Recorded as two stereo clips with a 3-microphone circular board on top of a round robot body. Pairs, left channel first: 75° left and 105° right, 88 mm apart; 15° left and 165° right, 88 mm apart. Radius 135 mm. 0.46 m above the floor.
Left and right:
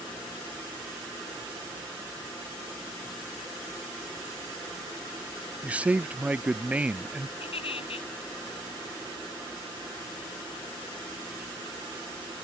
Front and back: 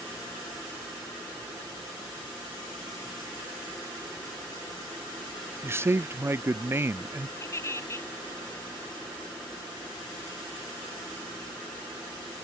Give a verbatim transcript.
You saved my good name and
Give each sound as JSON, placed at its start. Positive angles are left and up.
{"t": 5.6, "sound": "a man speaking", "azimuth_deg": -160}
{"t": 7.4, "sound": "a giggle", "azimuth_deg": 75}